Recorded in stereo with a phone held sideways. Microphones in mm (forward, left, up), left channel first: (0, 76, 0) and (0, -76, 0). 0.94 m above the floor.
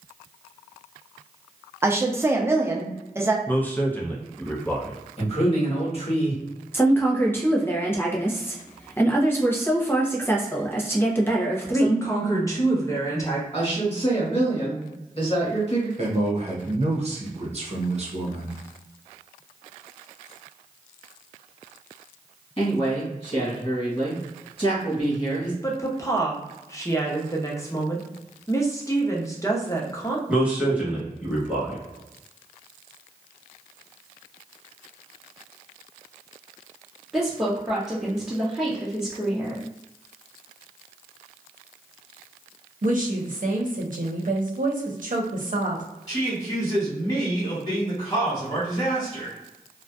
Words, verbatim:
I should say a million. Is that... Most certainly, you replied. And pruning an old tree. Some conquered two of their antagonists, and others were so far successful as to get the better of three. Some conquered two of their antagonists. I should say a million. Is that your figure? M O had no secrets from this woman. Anyway, she added hurriedly, Jack will be here. But Papa, she added the next moment, Miss Stevens does that con- Most certainly, you replied. This book brought Dickens to the height of his career. Wish you the same, said Jimmy, but his voice was choked with sobs. She accuses me of being the cause of our disaster.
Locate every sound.
1.8 s a woman speaking: 15° right (ahead or behind), 0.5 m
3.5 s a man speaking: 10° left (ahead or behind), 0.5 m
5.2 s a man speaking: 40° left (ahead or behind), 1.2 m
6.7 s a woman speaking: 15° left (ahead or behind), 0.6 m
11.7 s a woman speaking: 20° left (ahead or behind), 0.8 m
13.5 s a woman speaking: 40° left (ahead or behind), 1.5 m
16.0 s a man speaking: 45° right (ahead or behind), 0.8 m
22.6 s a man speaking: 35° left (ahead or behind), 1.4 m
25.6 s a woman speaking: 20° left (ahead or behind), 0.7 m
30.3 s a man speaking: 10° right (ahead or behind), 1.1 m
37.1 s a woman speaking: 5° right (ahead or behind), 0.6 m
42.8 s a woman speaking: 60° right (ahead or behind), 0.8 m
46.1 s a man speaking: 30° left (ahead or behind), 1.4 m